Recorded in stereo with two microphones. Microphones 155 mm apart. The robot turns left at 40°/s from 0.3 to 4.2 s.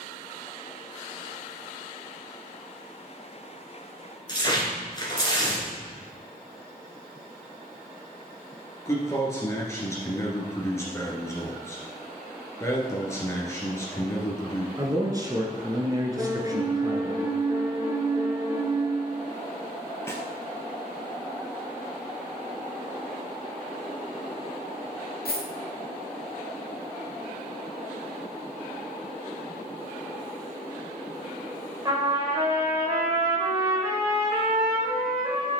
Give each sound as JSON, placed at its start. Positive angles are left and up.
{"t": 4.3, "sound": "tearing paper", "side_deg": 30, "distance_m": 1.9}
{"t": 8.8, "sound": "a man speaking", "side_deg": 20, "distance_m": 1.8}
{"t": 14.8, "sound": "a man speaking", "side_deg": -25, "distance_m": 1.1}
{"t": 16.2, "sound": "a piano", "side_deg": -15, "distance_m": 2.0}
{"t": 20.1, "sound": "a snare drum", "side_deg": 15, "distance_m": 1.3}
{"t": 25.2, "sound": "a dropped coin", "side_deg": 80, "distance_m": 1.4}
{"t": 31.9, "sound": "a trumpet", "side_deg": -25, "distance_m": 2.5}